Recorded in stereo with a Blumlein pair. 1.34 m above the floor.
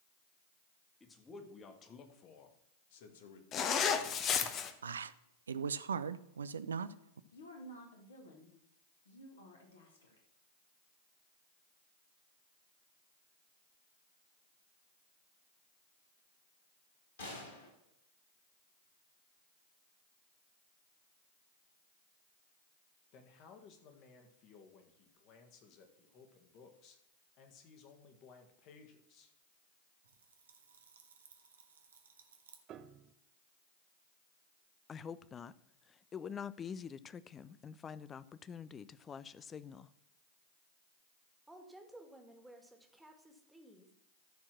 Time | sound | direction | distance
1.0 | a man speaking | 15° left | 1.8 m
3.5 | a zipper | 30° left | 1.1 m
4.8 | a man speaking | 70° right | 0.5 m
7.3 | a woman speaking | 65° left | 3 m
17.2 | a gunshot | 60° left | 5.5 m
23.1 | a man speaking | 40° left | 1.9 m
30.0 | a pop | 65° right | 1.3 m
32.7 | a piano | 35° right | 0.6 m
34.9 | a woman speaking | 20° left | 0.5 m
41.5 | a woman speaking | 5° right | 1.8 m